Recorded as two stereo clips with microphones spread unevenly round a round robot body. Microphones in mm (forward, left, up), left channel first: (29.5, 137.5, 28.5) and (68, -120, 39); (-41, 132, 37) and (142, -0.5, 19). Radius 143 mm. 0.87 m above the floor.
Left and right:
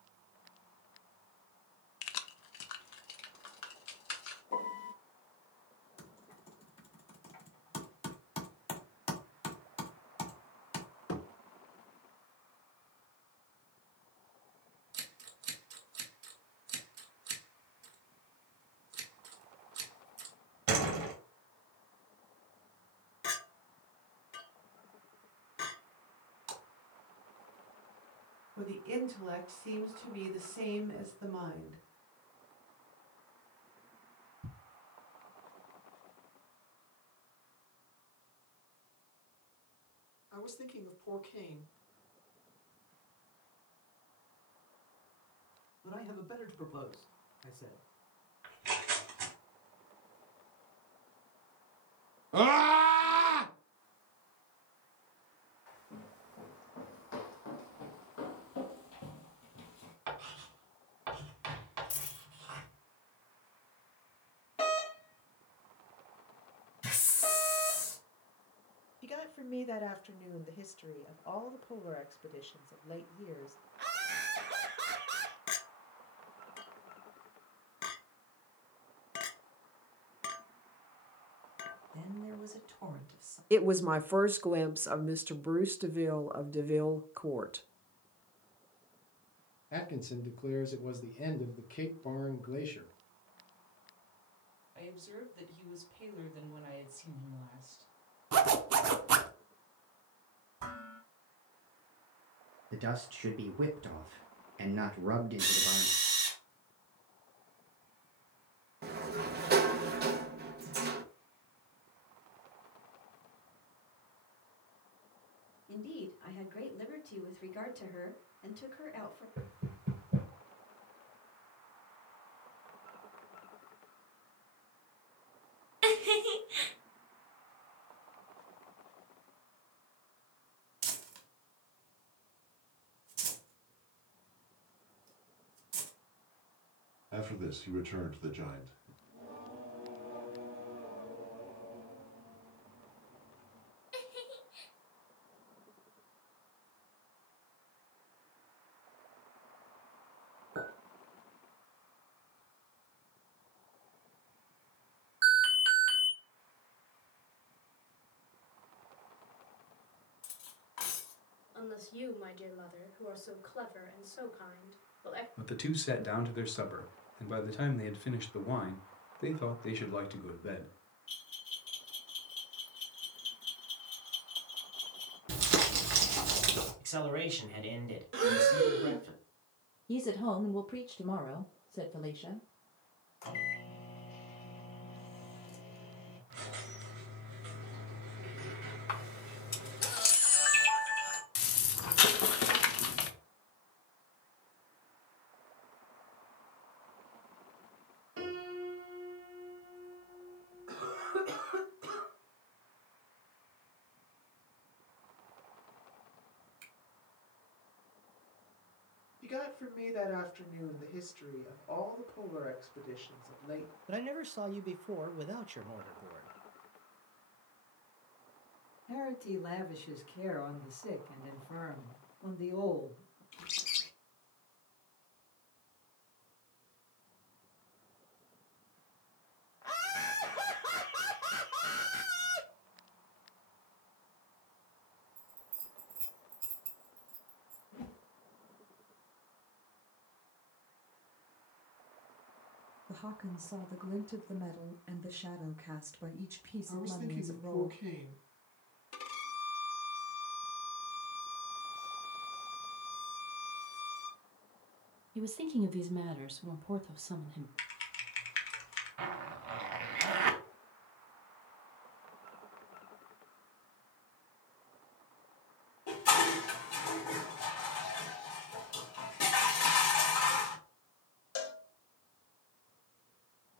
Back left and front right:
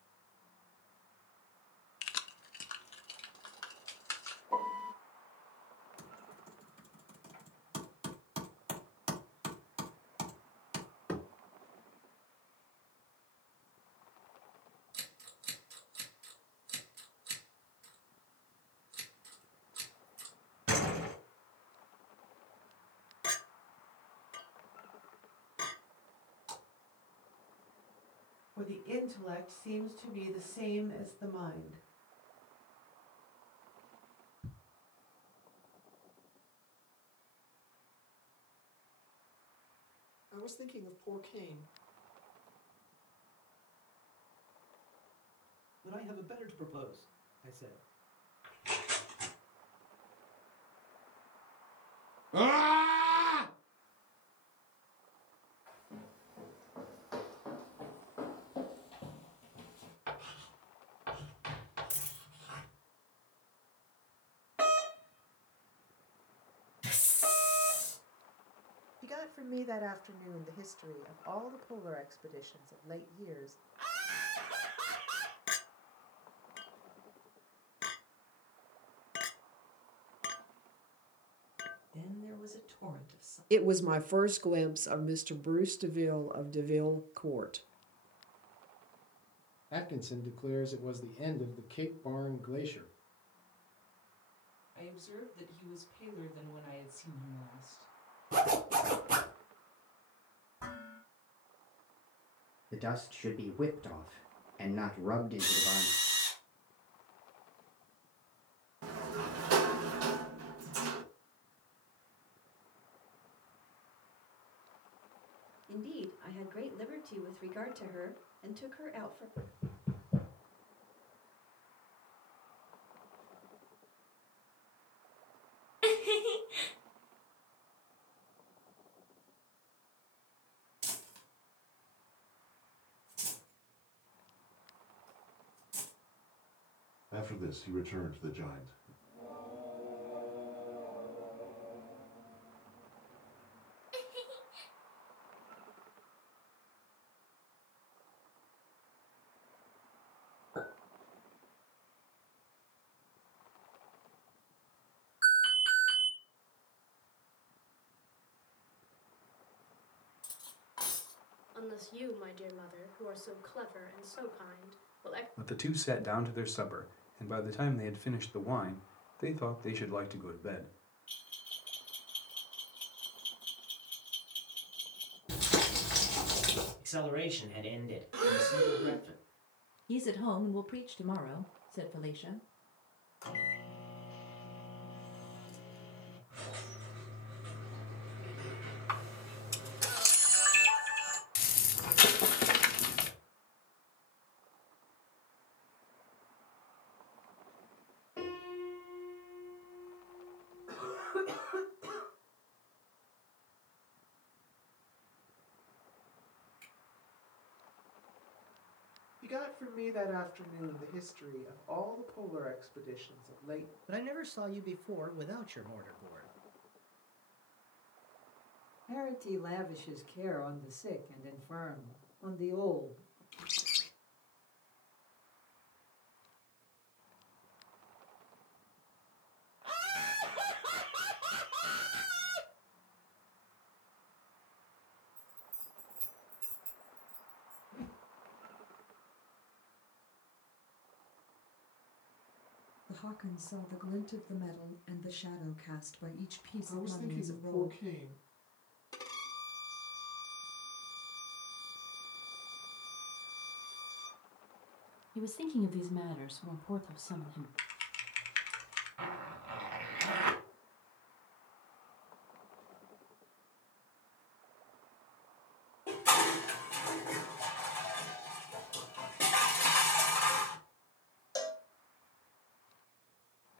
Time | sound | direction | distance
2.0 | keys jangling | 110° left | 0.5 m
4.5 | a piano | 50° left | 0.6 m
6.0 | typing on a keyboard | 30° left | 2 m
11.1 | a thud | 60° left | 3 m
14.9 | scissors | 70° right | 1.5 m
20.7 | a door slam | 95° right | 3 m
23.2 | a clink | 75° left | 2.5 m
26.5 | a splash | 115° right | 1.9 m
28.6 | a woman speaking | 125° right | 4 m
34.4 | ticking | 90° right | 3 m
40.3 | a woman speaking | 75° left | 2.5 m
45.8 | a man speaking | 25° left | 2.5 m
48.4 | tearing paper | 100° right | 3.5 m
52.3 | a scream | 75° right | 1.1 m
55.7 | footsteps | 50° left | 2.5 m
60.1 | writing | 105° right | 3.5 m
61.9 | a dropped coin | 65° left | 2.5 m
64.6 | a doorbell | 40° left | 1.7 m
66.8 | a hiss | 85° left | 2.5 m
69.0 | a woman speaking | 35° left | 0.8 m
73.8 | laughter | 30° right | 0.9 m
75.5 | a clink | 105° left | 0.7 m
81.9 | a woman speaking | 85° right | 2.5 m
83.5 | a woman speaking | straight ahead | 0.5 m
89.7 | a man speaking | 90° left | 0.9 m
94.8 | a woman speaking | 150° right | 1.8 m
98.3 | a zipper | 95° right | 0.6 m
100.6 | dishes clattering | 120° right | 4 m
102.7 | a man speaking | 125° right | 0.6 m
105.4 | a drill | 140° right | 2.5 m
108.8 | a sliding door | 25° right | 0.7 m
115.7 | a woman speaking | 50° left | 2.5 m
119.4 | knocking | 135° right | 3.5 m
125.8 | a giggle | 130° right | 0.6 m
130.8 | crumpling | 95° right | 1.5 m
137.1 | a man speaking | 115° right | 3.5 m
139.0 | singing | 130° right | 3.5 m
143.9 | a giggle | 40° left | 2.5 m
150.6 | a clink | 135° right | 3 m
155.2 | an alarm | 100° right | 2 m
160.2 | cutlery clinking | 70° left | 0.7 m
161.5 | a woman speaking | 55° left | 2.5 m
165.4 | a man speaking | 65° left | 1.2 m
171.1 | a bell | 60° left | 1.8 m
175.3 | crumpling | 125° right | 2 m
176.8 | a man speaking | 85° right | 2.5 m
178.1 | breathing | 40° right | 1.0 m
179.9 | a woman speaking | 170° left | 0.6 m
183.2 | a microwave | 115° left | 1.0 m
186.3 | a squeak | 90° right | 2.5 m
188.9 | a camera shutter | 45° left | 2.5 m
191.3 | an explosion | 120° left | 0.5 m
198.2 | a piano | 130° right | 1.2 m
200.7 | a cough | 110° right | 3 m
206.6 | a finger snap | 95° right | 3 m
209.2 | a woman speaking | 40° left | 2 m
213.9 | a man speaking | 20° right | 0.6 m
218.9 | a man speaking | 65° left | 1.9 m
223.3 | a bird | 130° left | 0.6 m
229.6 | laughter | 25° left | 0.7 m
235.2 | a bell | 85° right | 1.7 m
237.7 | a whoosh | 95° left | 0.8 m
242.9 | a woman speaking | 165° right | 0.8 m
246.7 | a woman speaking | 130° right | 3.5 m
248.9 | a violin | 70° left | 0.8 m
255.2 | a woman speaking | 145° right | 0.6 m
257.6 | typing on a keyboard | 140° left | 1.0 m
259.0 | a zipper | 65° right | 0.9 m
265.9 | dishes clattering | 65° left | 2.5 m
271.4 | a cowbell | 70° left | 0.8 m